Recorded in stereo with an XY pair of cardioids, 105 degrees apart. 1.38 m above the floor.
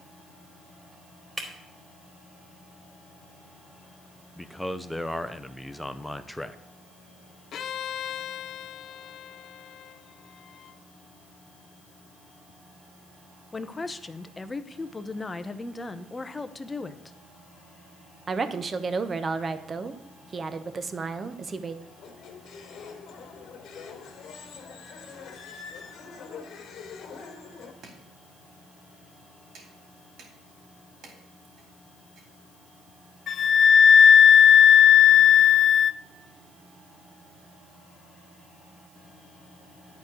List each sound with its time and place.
1.4 s breaking glass: 15° right, 3.5 m
4.4 s a man speaking: 5° left, 0.8 m
7.5 s a violin: 60° left, 0.7 m
13.5 s a woman speaking: 20° left, 0.8 m
18.3 s a woman speaking: 35° right, 1.0 m
21.9 s a squeak: 60° left, 2.5 m
27.8 s chopping: 60° right, 3 m
33.3 s a flute: 50° left, 0.7 m